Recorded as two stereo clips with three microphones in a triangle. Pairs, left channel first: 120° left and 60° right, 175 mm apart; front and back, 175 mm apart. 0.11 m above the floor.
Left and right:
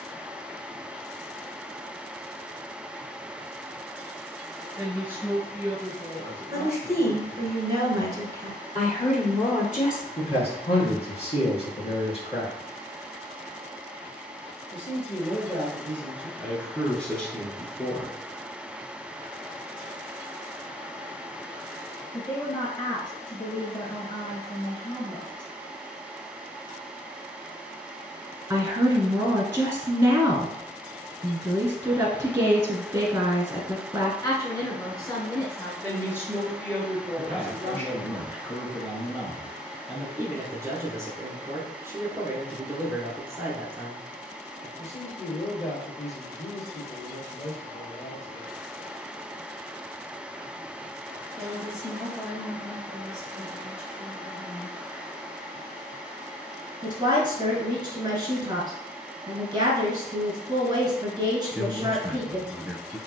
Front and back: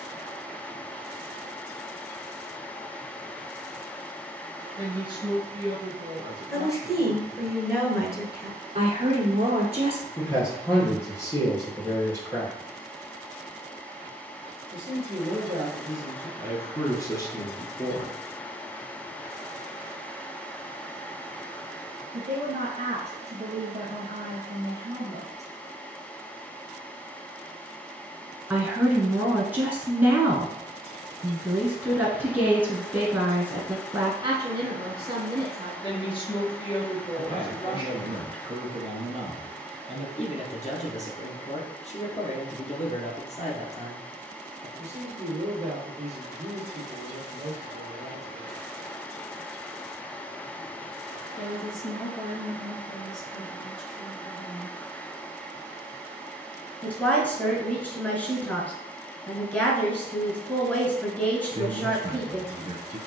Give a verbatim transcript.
Oh, Steve, you know my two cats. I heard him roar just. We passed hundreds of seals at the various craft. I've heard of such things before. But they were not asked to believe their own eyes when they had looked. I heard him roar just now. And Billy stood up to gaze with big eyes at the flap. After an interval of some minutes, then we smoked the other door. Proved the long enough. And even if the judge of the Supreme Court, she required to be delivered up inside that time. You seem to be no doubt that these beautiful There was a small garden in front of the each tree behind. Its wide skirt reached to my shoe tops, and the gathers through its full waist were gauged to a sharp peak.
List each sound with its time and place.
4.8 s a woman speaking: straight behind, 1.3 m
6.5 s a woman speaking: 40° right, 1.2 m
8.8 s a woman speaking: 135° left, 1.8 m
10.2 s a man speaking: 75° left, 2 m
14.7 s a man speaking: 140° left, 1.7 m
16.4 s a man speaking: 45° left, 1.3 m
22.1 s a woman speaking: 170° left, 1.4 m
28.5 s a woman speaking: 115° right, 1.2 m
34.2 s a woman speaking: 160° left, 1.1 m
35.8 s a woman speaking: 45° left, 1.7 m
37.2 s a man speaking: 160° left, 1.6 m
40.2 s a man speaking: 5° left, 1.4 m
44.8 s a man speaking: 145° left, 1.6 m
51.4 s a woman speaking: 20° left, 2.5 m
56.8 s a woman speaking: 65° right, 1.1 m
61.5 s a man speaking: 150° right, 1.2 m